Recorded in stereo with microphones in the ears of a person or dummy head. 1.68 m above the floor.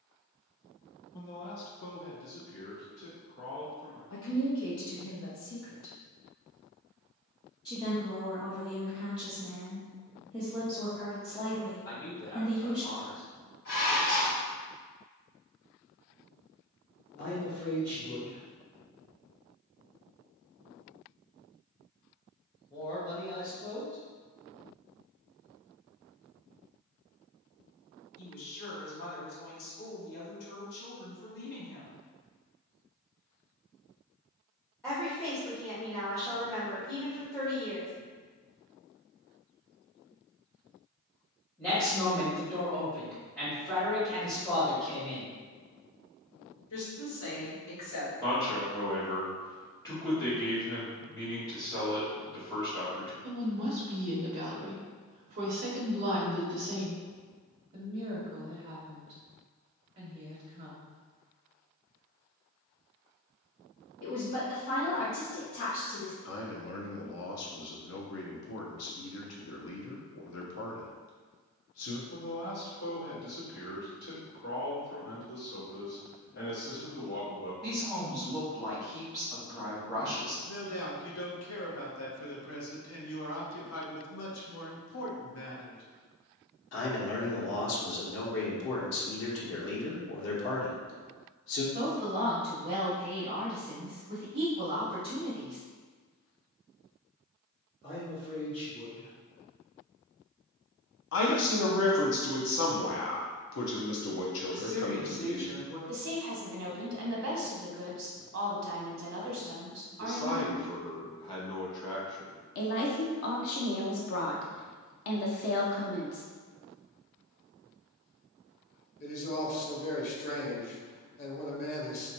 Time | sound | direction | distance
1.1 | a man speaking | 25° left (ahead or behind) | 0.9 m
4.1 | a woman speaking | 65° left (ahead or behind) | 1.0 m
7.7 | a woman speaking | 20° left (ahead or behind) | 0.8 m
11.8 | a man speaking | 55° left (ahead or behind) | 1.4 m
13.7 | dishes clattering | 40° left (ahead or behind) | 1.3 m
17.2 | a man speaking | 35° left (ahead or behind) | 0.6 m
22.7 | a man speaking | 20° left (ahead or behind) | 0.7 m
28.2 | a woman speaking | 65° left (ahead or behind) | 1.4 m
34.8 | a woman speaking | 10° left (ahead or behind) | 1.6 m
41.6 | a man speaking | 10° left (ahead or behind) | 1.8 m
46.7 | a woman speaking | 60° left (ahead or behind) | 1.8 m
48.2 | a man speaking | 15° left (ahead or behind) | 1.3 m
53.2 | a woman speaking | 40° right (ahead or behind) | 0.9 m
57.7 | a woman speaking | 30° right (ahead or behind) | 1.0 m
64.0 | a woman speaking | 35° left (ahead or behind) | 1.4 m
66.2 | a man speaking | 65° left (ahead or behind) | 0.7 m
72.1 | a man speaking | 55° left (ahead or behind) | 1.8 m
77.6 | a woman speaking | 5° right (ahead or behind) | 1.4 m
80.5 | a man speaking | 75° left (ahead or behind) | 0.9 m
86.7 | a man speaking | 70° left (ahead or behind) | 1.2 m
91.7 | a woman speaking | 35° right (ahead or behind) | 1.0 m
97.8 | a man speaking | 30° left (ahead or behind) | 1.6 m
101.1 | a man speaking | 55° left (ahead or behind) | 0.8 m
104.5 | a woman speaking | 75° left (ahead or behind) | 1.7 m
105.9 | a woman speaking | 80° right | 0.9 m
110.0 | a man speaking | 30° left (ahead or behind) | 1.1 m
112.5 | a woman speaking | 55° left (ahead or behind) | 0.8 m
119.0 | a man speaking | 50° left (ahead or behind) | 1.1 m